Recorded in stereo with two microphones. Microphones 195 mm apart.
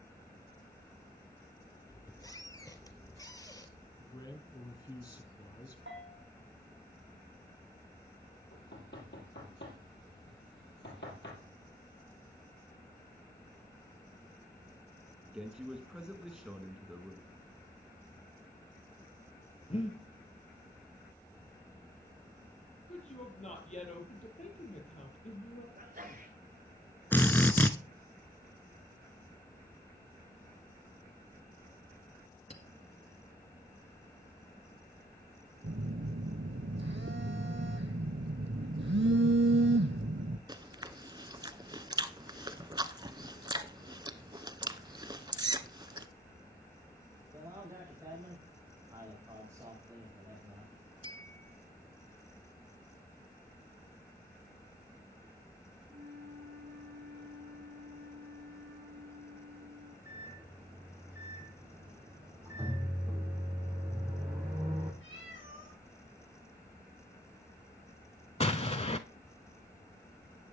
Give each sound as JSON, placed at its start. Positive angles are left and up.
{"t": 1.9, "sound": "a squeak", "side_deg": 20, "distance_m": 1.2}
{"t": 4.0, "sound": "a man speaking", "side_deg": 20, "distance_m": 1.3}
{"t": 5.9, "sound": "a bell", "side_deg": -85, "distance_m": 3.5}
{"t": 8.5, "sound": "knocking", "side_deg": 70, "distance_m": 4.0}
{"t": 15.3, "sound": "a man speaking", "side_deg": -5, "distance_m": 1.7}
{"t": 19.7, "sound": "breathing", "side_deg": 35, "distance_m": 2.5}
{"t": 22.9, "sound": "a woman speaking", "side_deg": 35, "distance_m": 3.5}
{"t": 25.8, "sound": "a sneeze", "side_deg": -50, "distance_m": 2.5}
{"t": 27.1, "sound": "a drill", "side_deg": 10, "distance_m": 0.7}
{"t": 32.5, "sound": "a clink", "side_deg": 30, "distance_m": 1.6}
{"t": 35.6, "sound": "a phone buzzing", "side_deg": -75, "distance_m": 0.8}
{"t": 40.5, "sound": "chewing", "side_deg": -20, "distance_m": 0.6}
{"t": 47.3, "sound": "a man speaking", "side_deg": -15, "distance_m": 6.5}
{"t": 51.0, "sound": "a bell", "side_deg": -25, "distance_m": 1.6}
{"t": 55.9, "sound": "a flute", "side_deg": -55, "distance_m": 2.0}
{"t": 60.0, "sound": "a microwave", "side_deg": -15, "distance_m": 5.0}
{"t": 65.0, "sound": "a cat meowing", "side_deg": 90, "distance_m": 5.0}
{"t": 68.4, "sound": "an explosion", "side_deg": 35, "distance_m": 0.5}